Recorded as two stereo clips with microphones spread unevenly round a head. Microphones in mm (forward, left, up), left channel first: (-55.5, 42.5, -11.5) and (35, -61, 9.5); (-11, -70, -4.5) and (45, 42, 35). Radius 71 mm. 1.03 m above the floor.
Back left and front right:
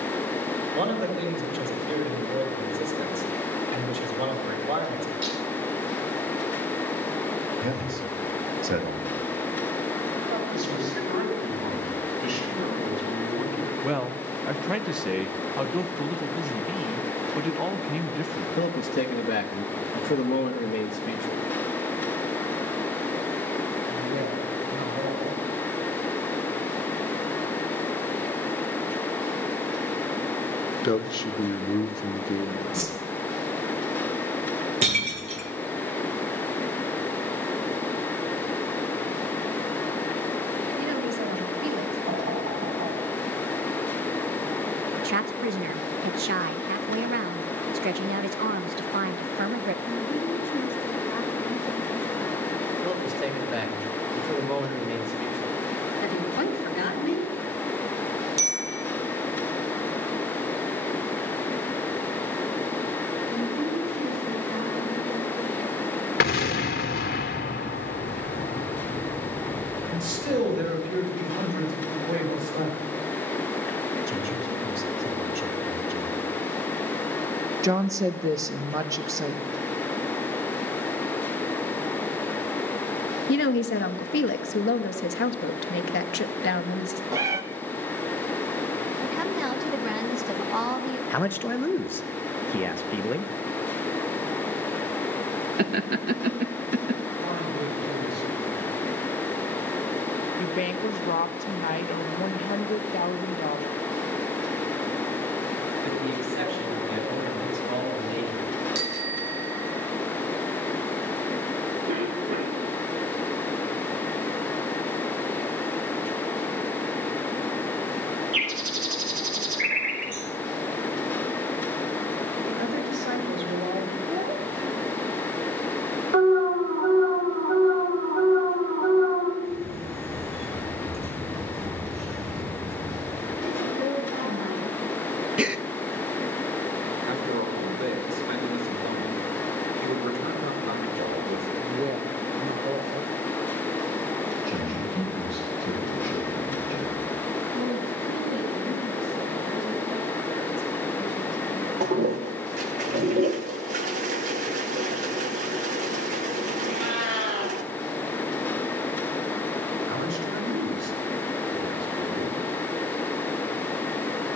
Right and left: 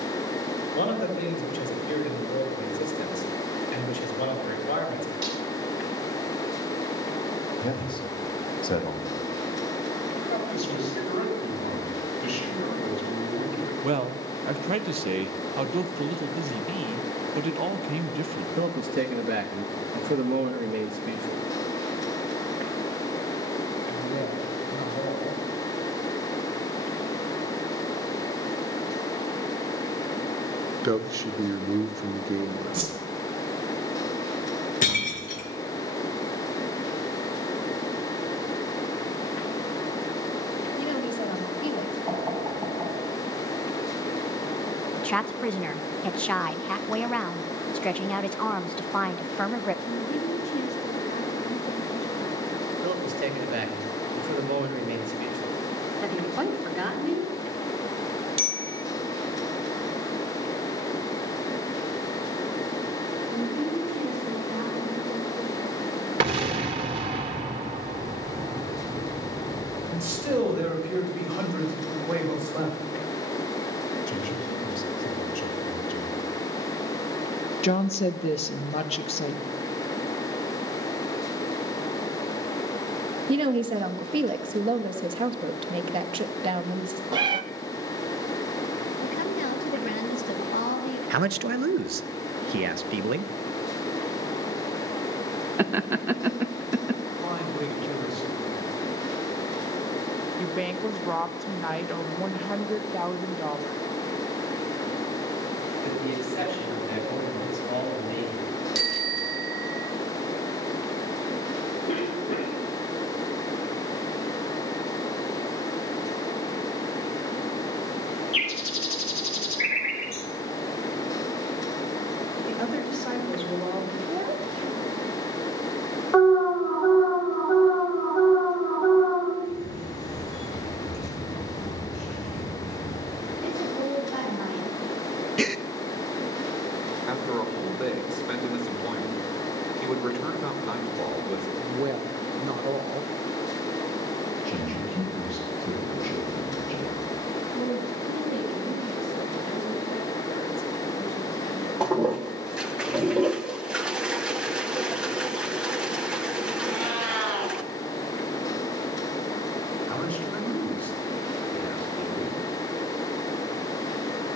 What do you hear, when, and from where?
0.7 s a man speaking: 100° right, 4 m
5.2 s a snare drum: 10° left, 9 m
7.6 s a man speaking: 70° right, 1.5 m
10.2 s a man speaking: 80° right, 6.5 m
13.8 s a man speaking: 45° left, 0.9 m
18.6 s a man speaking: 95° left, 0.9 m
23.9 s a woman speaking: 70° right, 4 m
30.8 s a man speaking: 135° left, 0.7 m
32.7 s a whoosh: 20° left, 3 m
34.8 s breaking glass: 90° right, 4 m
40.8 s a woman speaking: 65° right, 2 m
42.1 s knocking: 25° right, 6 m
45.0 s a woman speaking: 50° right, 0.8 m
49.9 s a woman speaking: 155° right, 1.6 m
52.8 s a man speaking: 40° left, 1.9 m
56.0 s a woman speaking: 145° left, 2.0 m
58.4 s a bicycle bell: 20° left, 3 m
63.3 s a woman speaking: 10° right, 4.5 m
66.2 s an explosion: 120° left, 1.4 m
69.9 s a man speaking: 10° right, 6 m
74.1 s a man speaking: 125° right, 3 m
77.6 s a woman speaking: 120° right, 0.9 m
83.3 s a woman speaking: 120° left, 1.0 m
87.1 s a cat meowing: 15° left, 0.7 m
89.0 s a woman speaking: 135° right, 1.6 m
91.1 s a man speaking: 55° left, 0.6 m
95.6 s laughter: 15° right, 0.8 m
97.2 s a woman speaking: 30° right, 3.5 m
100.4 s a woman speaking: 155° left, 0.8 m
105.8 s a man speaking: 50° right, 8.5 m
108.8 s a bicycle bell: 25° right, 3 m
111.9 s a cough: 85° right, 3 m
118.3 s a bird: 80° right, 5.5 m
122.5 s a woman speaking: 35° right, 3.5 m
124.1 s a child speaking: 10° left, 1.9 m
126.1 s an alarm: 50° right, 3 m
129.4 s a camera shutter: 95° right, 2.5 m
133.4 s a woman speaking: 25° right, 9.5 m
135.4 s a gasp: 5° left, 0.6 m
137.1 s a man speaking: 20° right, 3 m
141.6 s a woman speaking: straight ahead, 1.0 m
144.4 s a man speaking: 30° right, 9.5 m
147.5 s a woman speaking: 85° right, 6 m
151.8 s a toilet flushing: 35° right, 1.0 m
156.6 s a cat meowing: 10° right, 5.5 m
159.9 s a man speaking: 40° right, 2.5 m